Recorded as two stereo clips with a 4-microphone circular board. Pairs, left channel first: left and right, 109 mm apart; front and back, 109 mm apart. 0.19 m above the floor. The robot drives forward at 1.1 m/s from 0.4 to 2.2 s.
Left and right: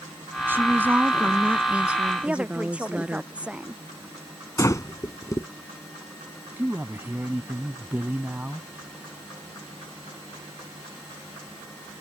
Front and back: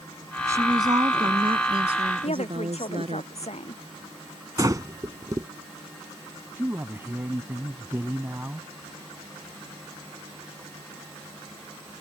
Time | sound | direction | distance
0.5 | a woman speaking | 145° right | ?
2.2 | a woman speaking | 10° right | ?
4.6 | breathing | 140° left | ?
6.6 | a man speaking | 140° right | ?